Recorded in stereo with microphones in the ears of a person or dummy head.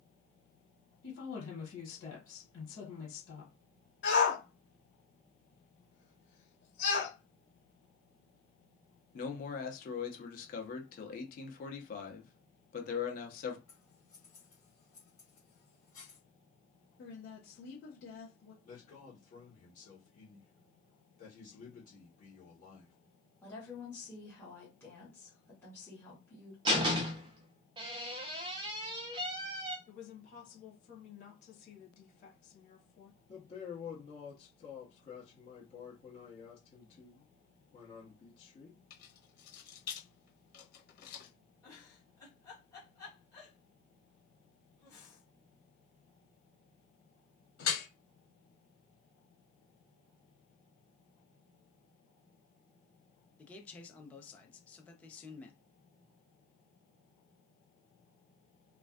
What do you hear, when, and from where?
1.0 s a woman speaking: 70° left (ahead or behind), 1.7 m
4.0 s a shout: 65° left (ahead or behind), 1.4 m
9.1 s a man speaking: 50° left (ahead or behind), 0.8 m
13.7 s scissors: 15° left (ahead or behind), 1.2 m
17.0 s a woman speaking: 55° left (ahead or behind), 1.0 m
18.6 s a man speaking: 40° left (ahead or behind), 1.1 m
23.4 s a woman speaking: 10° left (ahead or behind), 1.4 m
26.6 s a door slam: 30° right (ahead or behind), 0.6 m
29.9 s a woman speaking: 35° left (ahead or behind), 0.7 m
33.3 s a man speaking: 35° left (ahead or behind), 0.7 m
38.9 s keys jangling: 60° left (ahead or behind), 1.1 m
41.6 s a giggle: 15° left (ahead or behind), 1.0 m
47.6 s dripping: 85° left, 1.5 m
53.4 s a man speaking: 10° left (ahead or behind), 0.6 m